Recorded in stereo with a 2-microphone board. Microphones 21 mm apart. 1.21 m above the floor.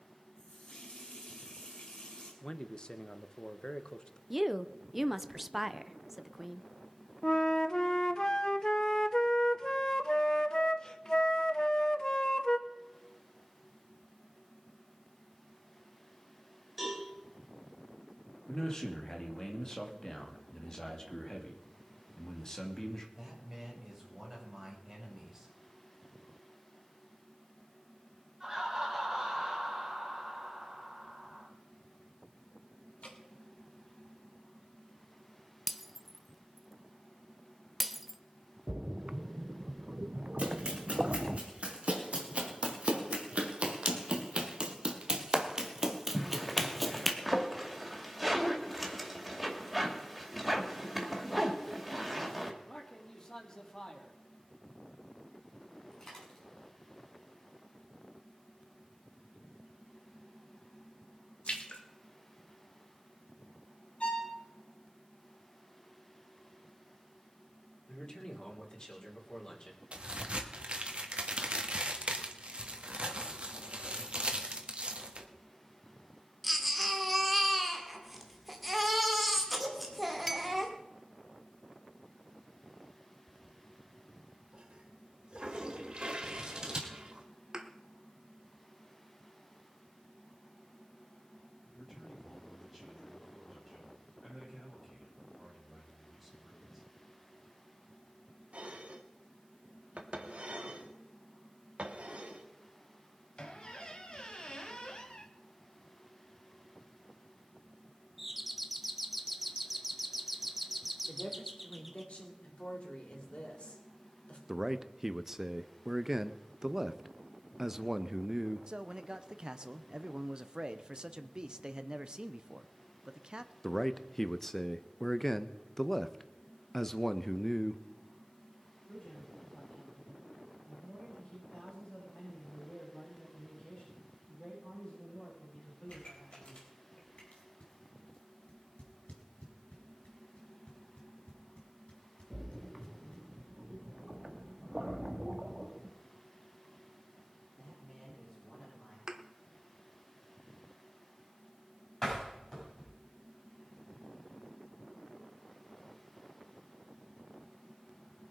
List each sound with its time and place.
0.4 s a running tap: 55° left (ahead or behind), 3 m
2.4 s a man speaking: 40° left (ahead or behind), 0.9 m
4.3 s a woman speaking: 10° right (ahead or behind), 0.6 m
7.2 s a flute: 35° left (ahead or behind), 0.6 m
16.8 s a cowbell: centre (ahead or behind), 8.5 m
18.5 s a man speaking: 30° left (ahead or behind), 2.5 m
23.2 s a man speaking: 15° right (ahead or behind), 5.5 m
28.4 s laughter: 20° right (ahead or behind), 5.5 m
33.0 s dripping: 70° left (ahead or behind), 2.5 m
35.7 s breaking glass: centre (ahead or behind), 0.7 m
38.7 s a splash: 55° right (ahead or behind), 0.6 m
40.4 s running footsteps: 75° right (ahead or behind), 4 m; by 47.1 s 10° left (ahead or behind), 1.8 m
46.1 s a zipper: 5° right (ahead or behind), 2.5 m
52.7 s a man speaking: 30° left (ahead or behind), 3 m
55.9 s a dropped coin: 25° left (ahead or behind), 6.5 m
61.5 s a splash: 60° left (ahead or behind), 1.8 m
64.0 s a violin: 55° left (ahead or behind), 3 m
67.9 s a man speaking: 40° left (ahead or behind), 3 m
69.9 s a crack: 60° right (ahead or behind), 1.6 m
76.4 s a baby crying: centre (ahead or behind), 2.0 m
80.3 s a clink: 15° right (ahead or behind), 0.7 m
83.3 s a toilet flushing: 45° right (ahead or behind), 1.6 m
86.2 s scissors: 35° right (ahead or behind), 3 m
87.5 s a thud: 30° right (ahead or behind), 1.3 m
91.7 s a man speaking: centre (ahead or behind), 9 m
98.5 s dishes clattering: 70° right (ahead or behind), 1.6 m
103.4 s a squeak: 45° left (ahead or behind), 1.6 m
108.2 s a doorbell: 10° right (ahead or behind), 0.9 m
111.1 s a woman speaking: 65° left (ahead or behind), 3.5 m
114.5 s a man speaking: 20° right (ahead or behind), 0.7 m
118.7 s a man speaking: 40° right (ahead or behind), 0.8 m
123.6 s a man speaking: 15° left (ahead or behind), 0.7 m
128.9 s a man speaking: 45° left (ahead or behind), 7.5 m
135.9 s a pop: 55° left (ahead or behind), 4.5 m
137.3 s tape being pulled: 70° left (ahead or behind), 4.5 m
142.3 s a splash: 15° right (ahead or behind), 1.4 m
147.6 s a man speaking: 20° left (ahead or behind), 4 m
149.1 s a thud: 35° right (ahead or behind), 1.1 m
152.0 s a door slam: 15° left (ahead or behind), 7.5 m